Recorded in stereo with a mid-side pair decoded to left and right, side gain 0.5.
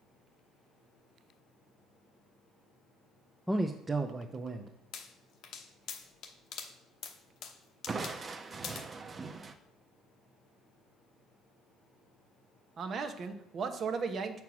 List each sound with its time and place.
3.5 s a man speaking: 5° right, 0.6 m; by 4.7 s 50° right, 1.0 m
4.9 s a pop: 65° left, 1.0 m
7.9 s crushing: 40° right, 0.7 m
12.8 s a man speaking: 50° right, 0.9 m